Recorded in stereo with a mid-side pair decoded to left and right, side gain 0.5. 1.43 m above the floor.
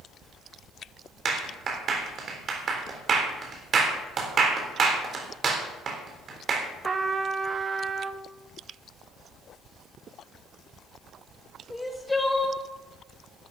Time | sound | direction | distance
1.2 | a clap | 45° right | 3.5 m
6.8 | a trumpet | 30° right | 1.2 m
11.7 | crying | 15° left | 2.5 m